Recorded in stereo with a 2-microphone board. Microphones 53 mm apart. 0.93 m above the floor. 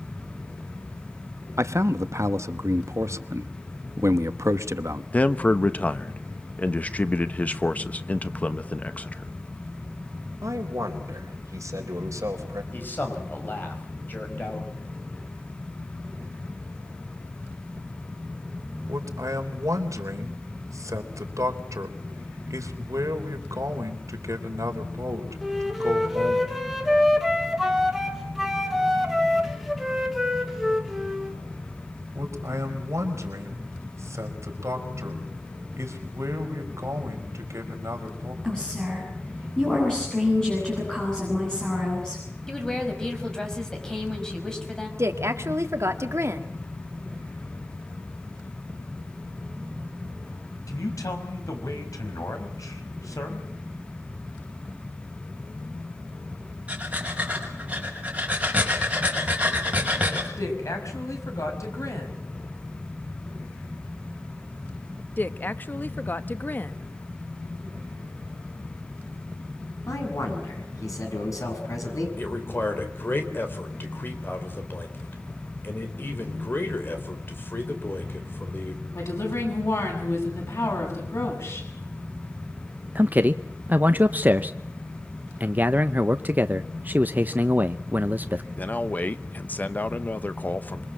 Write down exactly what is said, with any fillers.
I found the Palace of Green Porcelain when we approached it about... Damford retired and distributed his forces into Plymouth and Exeter. I wonder, he said to himself. He summoned a laugh, jerked out. What I am wondering, said the doctor, is where we're going to get another boat to go home. What I am wondering, said the doctor, is where we're going to get another boat. Oh, sir, you are a stranger to the cause of my sorrows. She would wear the beautiful dresses that came when she wished for them. Dick actually forgot to grin. Can you tell me the way to Norwich, sir? Dick actually forgot to grin. Dick actually forgot to grin. I wonder, he said to himself presently. It required a great effort to creep out of the blanket, and an even greater effort to free the blanket from the... By delivering Warren, who is in the power of the brooch. Come, Kitty. I want you upstairs. And gathering her work together, she was hastening away when Elizabeth... Then I'll wait and send out another call from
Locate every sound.
1.6 s a man speaking: 60° right (ahead or behind), 0.9 m
5.1 s a man speaking: 25° left (ahead or behind), 1.1 m
10.4 s a man speaking: 70° right (ahead or behind), 4 m
12.7 s a man speaking: 35° left (ahead or behind), 5.5 m
18.9 s a man speaking: 75° right (ahead or behind), 3 m
25.4 s a flute: 5° right (ahead or behind), 2.5 m
32.1 s a man speaking: 60° right (ahead or behind), 5 m
38.4 s a woman speaking: 15° left (ahead or behind), 8.5 m
42.5 s a woman speaking: 10° left (ahead or behind), 5.5 m
45.0 s a woman speaking: 55° right (ahead or behind), 2 m
50.7 s a man speaking: 85° left, 5 m
56.7 s breathing: 25° right (ahead or behind), 6.5 m
60.4 s a woman speaking: 70° left (ahead or behind), 5.5 m
65.2 s a woman speaking: 35° left (ahead or behind), 1.0 m
69.9 s a man speaking: 85° left, 7 m
72.2 s a man speaking: 40° left (ahead or behind), 4 m
79.0 s a woman speaking: 60° left (ahead or behind), 9.5 m
83.0 s a man speaking: 35° right (ahead or behind), 0.7 m
88.6 s a man speaking: 30° left (ahead or behind), 1.1 m